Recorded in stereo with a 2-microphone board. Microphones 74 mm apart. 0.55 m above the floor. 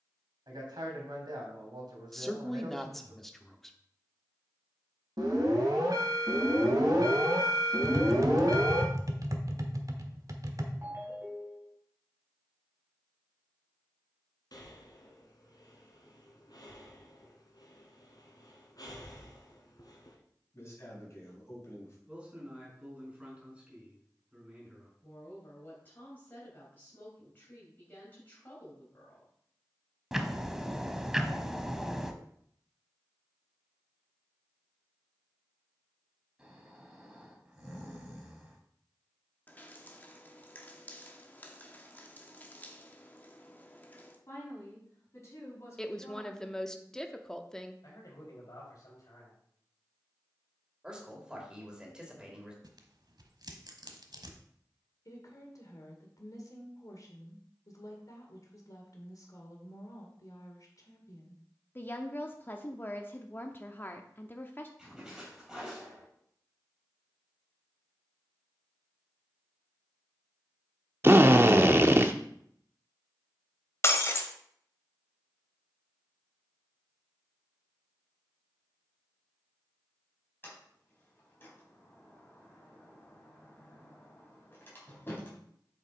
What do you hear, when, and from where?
0.5 s a man speaking: 75° right (ahead or behind), 3 m
2.1 s a man speaking: 5° left (ahead or behind), 1.0 m
5.2 s an alarm: 65° right (ahead or behind), 2.5 m
7.8 s tapping: 55° right (ahead or behind), 1.0 m
10.8 s a ringtone: 30° right (ahead or behind), 3 m
14.5 s breathing: 60° left (ahead or behind), 1.7 m
20.5 s a man speaking: 40° left (ahead or behind), 4 m
22.1 s a man speaking: 15° right (ahead or behind), 5 m
25.0 s a woman speaking: 30° left (ahead or behind), 3 m
30.1 s ticking: 5° right (ahead or behind), 0.8 m
36.4 s snoring: 10° right (ahead or behind), 3 m
39.5 s dripping: 25° left (ahead or behind), 1.1 m
44.3 s a woman speaking: 40° left (ahead or behind), 5 m
45.8 s a woman speaking: 10° left (ahead or behind), 0.7 m
47.8 s a man speaking: 55° left (ahead or behind), 3.5 m
50.8 s a man speaking: 15° right (ahead or behind), 2.5 m
52.6 s tearing paper: 70° right (ahead or behind), 1.1 m
55.0 s a woman speaking: 55° left (ahead or behind), 2 m
61.8 s a woman speaking: 30° left (ahead or behind), 0.6 m
64.8 s a splash: 5° right (ahead or behind), 5 m
71.0 s a drill: 30° right (ahead or behind), 0.6 m
73.8 s breaking glass: 40° left (ahead or behind), 1.1 m
80.4 s a sliding door: 30° left (ahead or behind), 3.5 m